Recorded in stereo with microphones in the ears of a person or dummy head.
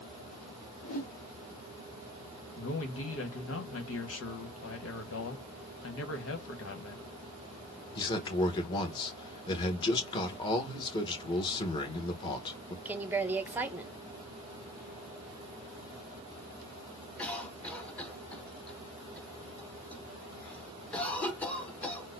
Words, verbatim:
No, indeed, I do not, my dear sir, replied Arabella. I never have forgotten it. He set to work at once, and had just got all his vegetables simmering in the pot. Can you bear the excitement?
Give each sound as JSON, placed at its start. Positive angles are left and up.
{"t": 0.8, "sound": "a whoosh", "side_deg": 40, "distance_m": 0.7}
{"t": 2.6, "sound": "a man speaking", "side_deg": 70, "distance_m": 1.2}
{"t": 8.0, "sound": "a man speaking", "side_deg": 20, "distance_m": 1.0}
{"t": 12.8, "sound": "a woman speaking", "side_deg": -15, "distance_m": 0.6}
{"t": 17.2, "sound": "a cough", "side_deg": 5, "distance_m": 0.8}